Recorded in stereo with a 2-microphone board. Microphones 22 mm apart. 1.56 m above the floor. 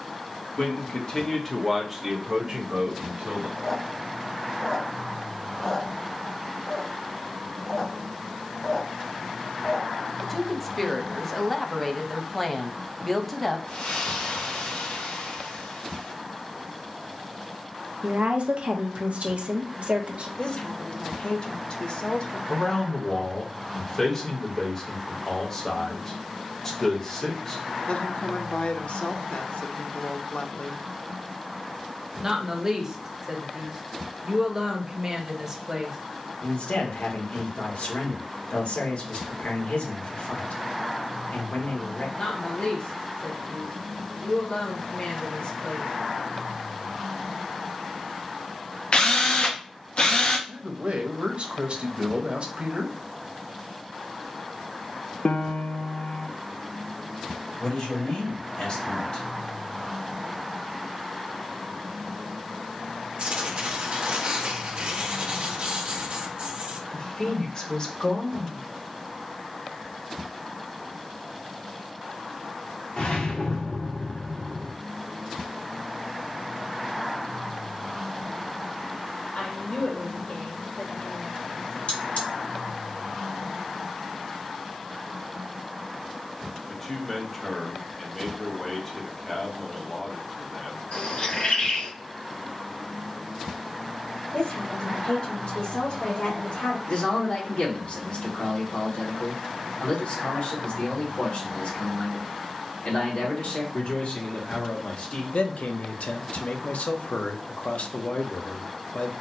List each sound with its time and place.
0.6 s a man speaking: 55° left (ahead or behind), 0.9 m; by 3.5 s 45° right (ahead or behind), 1.4 m
3.6 s a squeak: 15° left (ahead or behind), 0.5 m
10.2 s a woman speaking: 5° left (ahead or behind), 0.6 m
13.7 s a splash: 70° left (ahead or behind), 2 m
18.0 s a woman speaking: 65° right (ahead or behind), 0.7 m
20.4 s a woman speaking: 50° left (ahead or behind), 0.6 m
22.5 s a man speaking: 20° left (ahead or behind), 0.9 m
27.9 s a woman speaking: 65° left (ahead or behind), 0.6 m
32.2 s a woman speaking: 20° right (ahead or behind), 1.0 m
36.4 s a man speaking: 75° left (ahead or behind), 1.1 m
42.2 s a woman speaking: 60° left (ahead or behind), 0.8 m
48.9 s a drill: 50° left (ahead or behind), 0.8 m
50.5 s a man speaking: 60° right (ahead or behind), 0.8 m
55.2 s a piano: 80° left, 0.5 m
57.6 s a man speaking: 60° left (ahead or behind), 1.4 m
63.2 s tearing paper: 55° right (ahead or behind), 0.9 m
66.9 s a woman speaking: 35° left (ahead or behind), 1.1 m
73.0 s a whoosh: 65° left (ahead or behind), 1.3 m
79.3 s a woman speaking: 70° left (ahead or behind), 0.9 m
81.9 s cutlery clinking: 70° left (ahead or behind), 2.5 m
86.7 s a man speaking: 15° left (ahead or behind), 1.0 m
90.9 s a bird: 70° left (ahead or behind), 1.5 m
94.3 s a woman speaking: 80° left, 1.5 m
96.9 s a man speaking: 75° left (ahead or behind), 1.9 m
103.7 s a man speaking: 80° left, 1.3 m
105.3 s a man speaking: 85° left, 0.5 m